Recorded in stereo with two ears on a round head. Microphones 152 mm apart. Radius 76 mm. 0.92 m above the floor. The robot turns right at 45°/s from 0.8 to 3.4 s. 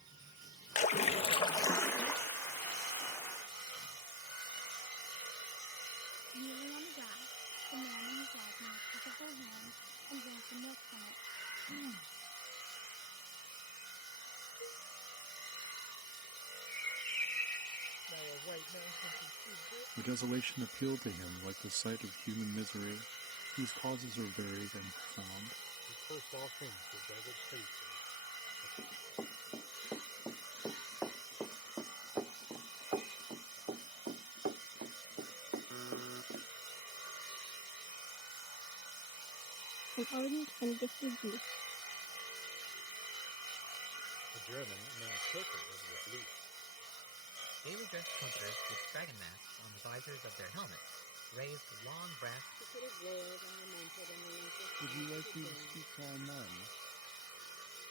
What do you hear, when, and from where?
0.8 s a splash: 115° left; by 2.4 s 175° right
6.3 s a woman speaking: 70° right (ahead or behind)
11.7 s throat clearing: 30° right (ahead or behind)
14.6 s a cowbell: 75° left (ahead or behind)
16.7 s a bird: 10° left (ahead or behind)
18.1 s a woman speaking: 55° left (ahead or behind)
20.0 s a man speaking: 50° right (ahead or behind)
25.9 s a man speaking: 40° left (ahead or behind)
28.8 s running footsteps: 20° left (ahead or behind); by 36.5 s 65° right (ahead or behind)
35.7 s a buzzer: 75° right (ahead or behind)
40.0 s a woman speaking: 30° left (ahead or behind)
44.3 s a man speaking: centre (ahead or behind)
47.6 s a man speaking: 80° right
52.6 s a woman speaking: 45° left (ahead or behind)
54.8 s a man speaking: 35° right (ahead or behind)